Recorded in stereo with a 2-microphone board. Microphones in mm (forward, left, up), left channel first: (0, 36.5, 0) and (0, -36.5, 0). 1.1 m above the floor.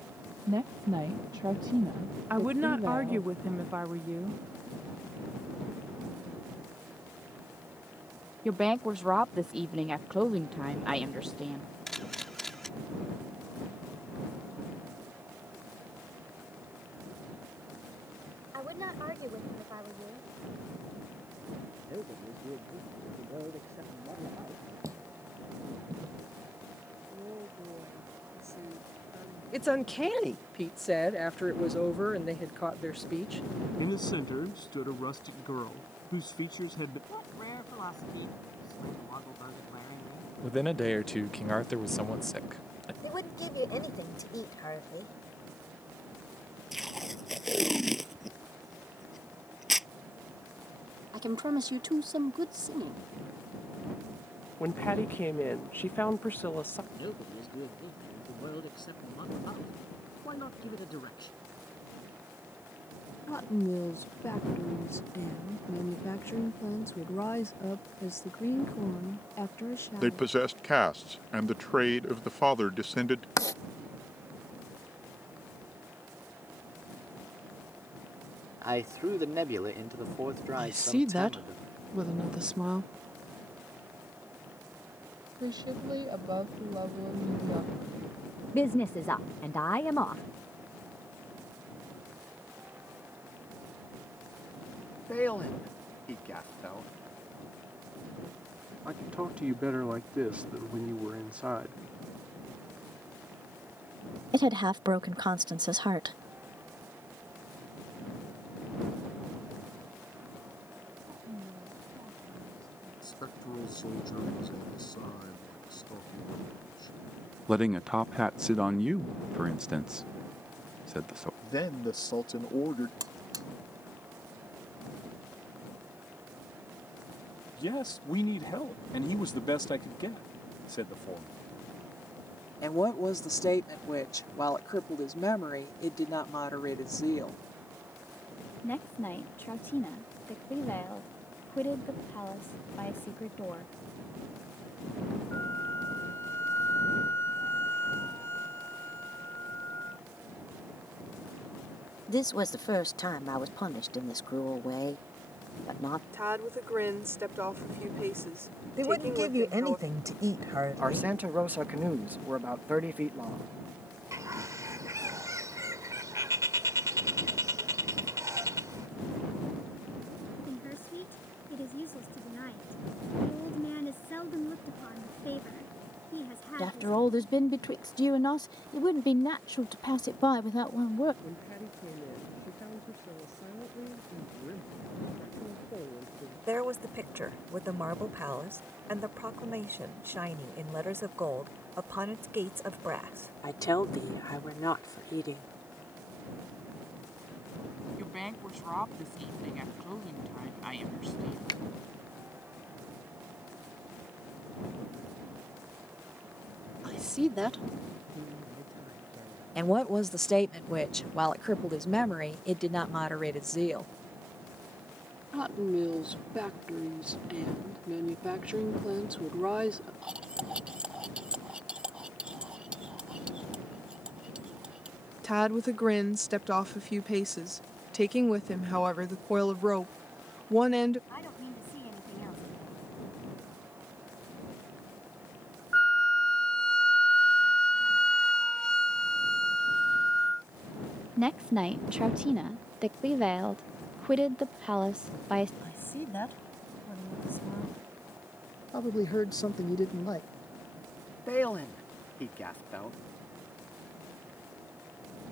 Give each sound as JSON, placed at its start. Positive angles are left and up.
{"t": 0.5, "sound": "a woman speaking", "side_deg": -60}
{"t": 2.3, "sound": "a woman speaking", "side_deg": -30}
{"t": 8.4, "sound": "a woman speaking", "side_deg": -10}
{"t": 11.9, "sound": "a camera shutter", "side_deg": 5}
{"t": 18.5, "sound": "a woman speaking", "side_deg": -55}
{"t": 21.8, "sound": "a man speaking", "side_deg": -40}
{"t": 24.8, "sound": "footsteps", "side_deg": -50}
{"t": 27.1, "sound": "a woman speaking", "side_deg": -40}
{"t": 29.5, "sound": "a woman speaking", "side_deg": 5}
{"t": 33.8, "sound": "a man speaking", "side_deg": 75}
{"t": 37.1, "sound": "a man speaking", "side_deg": 60}
{"t": 40.4, "sound": "a man speaking", "side_deg": 5}
{"t": 43.0, "sound": "a woman speaking", "side_deg": 55}
{"t": 46.7, "sound": "tape being pulled", "side_deg": 0}
{"t": 51.1, "sound": "a woman speaking", "side_deg": -85}
{"t": 54.6, "sound": "a woman speaking", "side_deg": 30}
{"t": 56.9, "sound": "a man speaking", "side_deg": 85}
{"t": 63.3, "sound": "a woman speaking", "side_deg": 35}
{"t": 70.0, "sound": "a man speaking", "side_deg": 0}
{"t": 73.4, "sound": "writing", "side_deg": 50}
{"t": 78.6, "sound": "a man speaking", "side_deg": -45}
{"t": 80.6, "sound": "a woman speaking", "side_deg": -15}
{"t": 85.4, "sound": "a woman speaking", "side_deg": -80}
{"t": 88.5, "sound": "a woman speaking", "side_deg": 35}
{"t": 95.1, "sound": "a man speaking", "side_deg": 20}
{"t": 98.8, "sound": "a man speaking", "side_deg": -20}
{"t": 104.3, "sound": "a woman speaking", "side_deg": -80}
{"t": 111.0, "sound": "a woman speaking", "side_deg": -55}
{"t": 113.0, "sound": "a man speaking", "side_deg": 80}
{"t": 117.5, "sound": "a man speaking", "side_deg": -10}
{"t": 121.4, "sound": "a man speaking", "side_deg": 70}
{"t": 123.0, "sound": "a buzzer", "side_deg": -60}
{"t": 127.6, "sound": "a man speaking", "side_deg": 75}
{"t": 132.6, "sound": "a woman speaking", "side_deg": 55}
{"t": 138.6, "sound": "a woman speaking", "side_deg": 30}
{"t": 145.3, "sound": "a flute", "side_deg": 35}
{"t": 152.1, "sound": "a woman speaking", "side_deg": 60}
{"t": 156.1, "sound": "a woman speaking", "side_deg": -35}
{"t": 158.8, "sound": "a woman speaking", "side_deg": -45}
{"t": 160.8, "sound": "a man speaking", "side_deg": -25}
{"t": 164.1, "sound": "a bird", "side_deg": -50}
{"t": 170.5, "sound": "a woman speaking", "side_deg": 25}
{"t": 176.6, "sound": "a woman speaking", "side_deg": 70}
{"t": 181.2, "sound": "a woman speaking", "side_deg": 45}
{"t": 186.5, "sound": "a woman speaking", "side_deg": -35}
{"t": 193.4, "sound": "a woman speaking", "side_deg": 60}
{"t": 198.0, "sound": "a woman speaking", "side_deg": 0}
{"t": 201.5, "sound": "a finger snap", "side_deg": 80}
{"t": 206.8, "sound": "a woman speaking", "side_deg": -5}
{"t": 208.2, "sound": "a man speaking", "side_deg": -70}
{"t": 209.6, "sound": "a woman speaking", "side_deg": 5}
{"t": 215.3, "sound": "a woman speaking", "side_deg": -15}
{"t": 220.0, "sound": "cutlery clinking", "side_deg": -10}
{"t": 225.2, "sound": "a woman speaking", "side_deg": -5}
{"t": 231.1, "sound": "a woman speaking", "side_deg": 30}
{"t": 235.7, "sound": "a flute", "side_deg": 10}
{"t": 241.2, "sound": "a woman speaking", "side_deg": -15}
{"t": 245.6, "sound": "a woman speaking", "side_deg": 30}
{"t": 248.7, "sound": "a man speaking", "side_deg": 60}
{"t": 251.3, "sound": "a man speaking", "side_deg": 25}